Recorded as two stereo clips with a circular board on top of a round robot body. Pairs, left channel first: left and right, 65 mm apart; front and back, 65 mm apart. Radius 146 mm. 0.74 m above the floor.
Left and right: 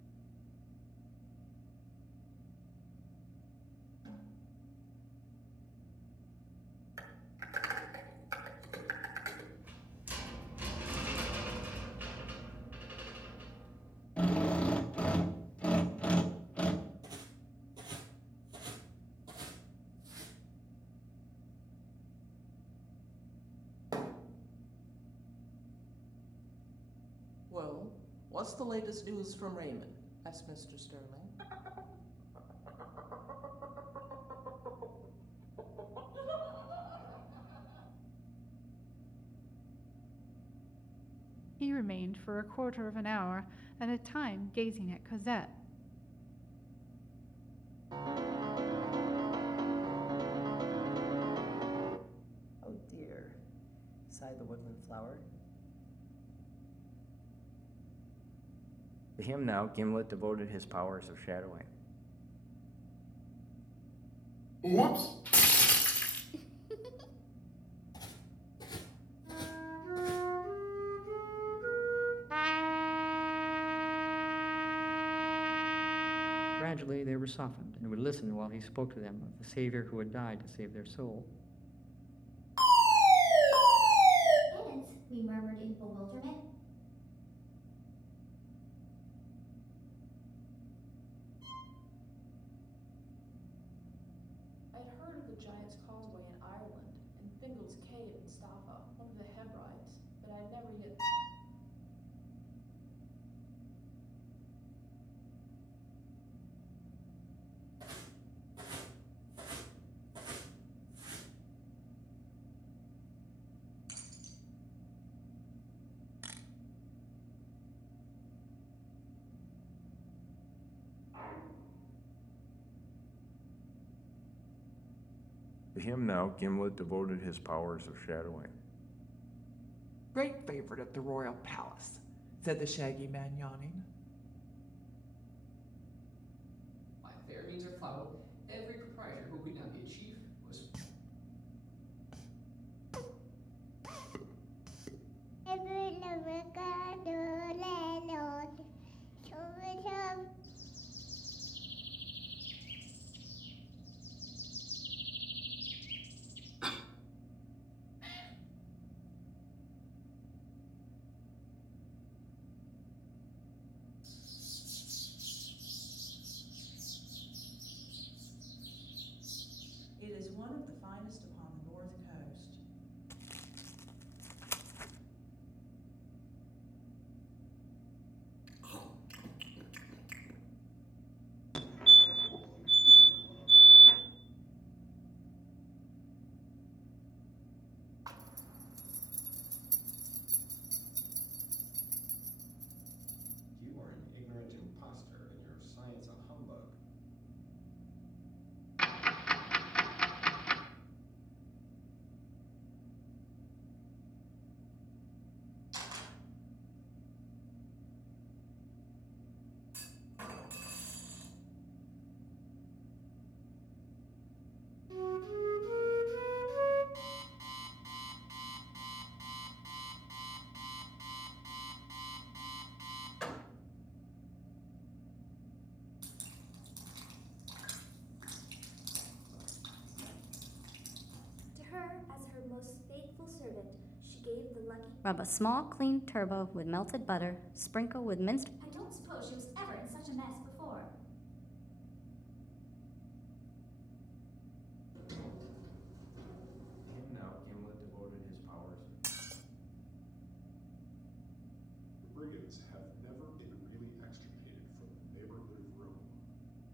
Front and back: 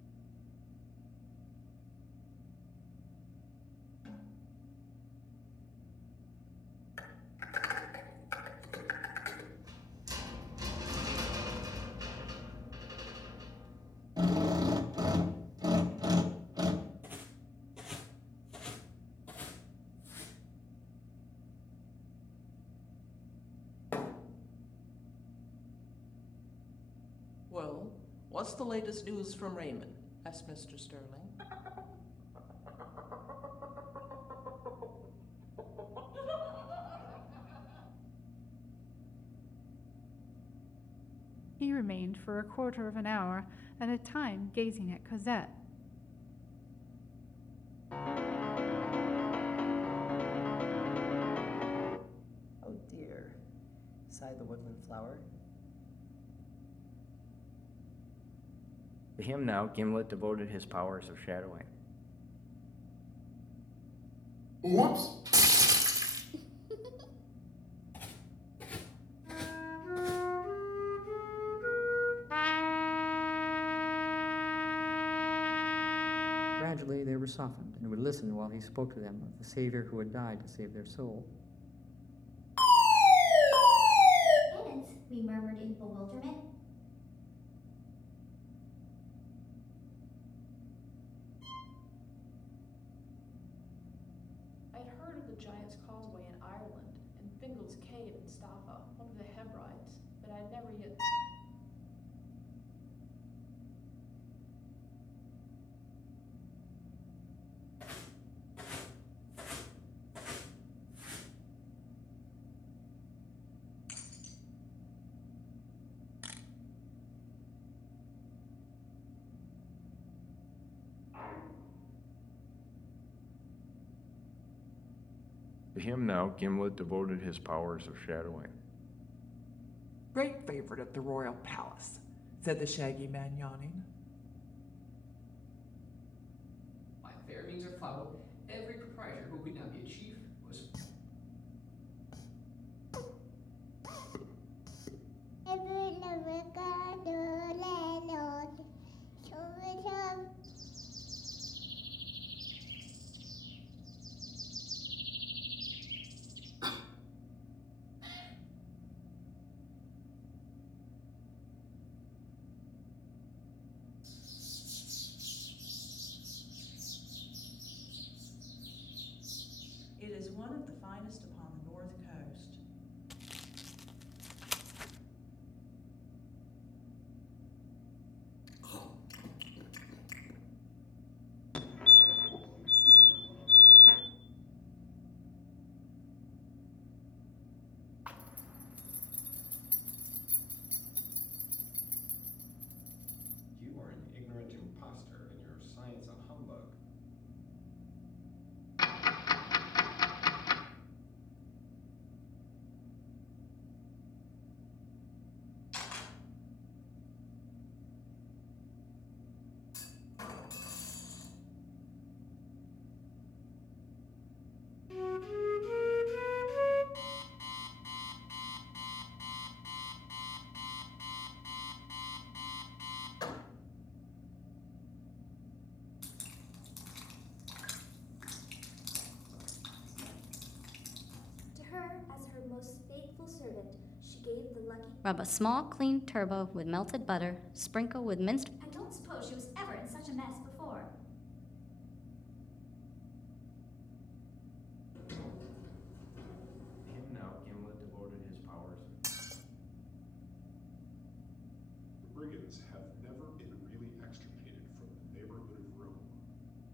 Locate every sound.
4.0 s a snare drum: 85° right, 9 m
7.0 s typing on a keyboard: 50° right, 2 m
9.5 s a rattle: 155° right, 2.5 m
14.2 s a drill: 160° left, 1.0 m
17.0 s footsteps: 120° right, 1.4 m; by 20.4 s 55° right, 2 m
23.9 s a thud: 65° right, 2 m
27.5 s a woman speaking: 80° right, 1.6 m
31.4 s laughter: 135° right, 2.5 m
36.1 s laughter: 95° right, 6 m
41.6 s a woman speaking: 35° left, 0.5 m
47.9 s a piano: 70° right, 0.7 m
52.6 s a man speaking: 40° left, 1.5 m
59.2 s a man speaking: 125° right, 1.0 m
64.6 s breaking glass: 155° left, 2 m
66.3 s a giggle: 175° left, 0.6 m
67.9 s footsteps: 60° left, 1.3 m; by 70.2 s 155° left, 0.7 m
69.2 s a flute: 95° right, 9.5 m
72.3 s a trumpet: 35° right, 1.1 m
76.6 s a man speaking: 160° left, 0.9 m
82.6 s a fire alarm: 60° right, 4.5 m
84.5 s a woman speaking: 100° right, 4.5 m
91.4 s a violin: 85° right, 7.5 m
94.7 s a woman speaking: 80° right, 4 m
101.0 s a violin: 45° left, 1.1 m
107.8 s footsteps: 70° right, 4 m; by 111.3 s 120° right, 3 m
113.9 s keys jangling: 75° right, 7.5 m
116.2 s a camera shutter: 135° right, 1.5 m
121.1 s a clunk: 120° right, 6.5 m
125.8 s a man speaking: 120° left, 0.8 m
130.2 s a woman speaking: 35° left, 0.9 m
137.0 s a man speaking: 70° right, 7 m
140.7 s a pop: 10° right, 1.4 m
145.5 s singing: 15° left, 0.9 m
150.4 s a bird: 150° left, 3 m
156.6 s a cough: 170° right, 2.0 m
158.0 s a cat meowing: 160° left, 1.5 m
164.0 s a bird: 135° right, 5.5 m
170.0 s a woman speaking: 80° right, 5 m
173.1 s sawing: 95° left, 0.8 m
178.5 s chewing: 20° right, 2.5 m
181.6 s a fire alarm: 35° left, 1.9 m
188.1 s a zipper: 115° right, 1.5 m
193.6 s a man speaking: 70° right, 6.5 m
198.8 s ticking: 10° left, 1.1 m
205.7 s a camera shutter: 75° right, 6 m
209.7 s a clunk: 30° right, 4 m
214.9 s a flute: 95° right, 1.8 m
216.9 s an alarm clock: 50° right, 4.5 m
223.2 s a door slam: 5° left, 3 m
226.0 s dripping: 90° right, 4.5 m
231.6 s a woman speaking: 35° right, 4 m
235.0 s a woman speaking: 105° left, 0.8 m
238.6 s a woman speaking: 95° right, 7 m
244.9 s a sliding door: 60° right, 5.5 m
246.8 s a man speaking: 70° right, 6.5 m
249.0 s dishes clattering: 140° right, 1.0 m
252.0 s a man speaking: 105° right, 10 m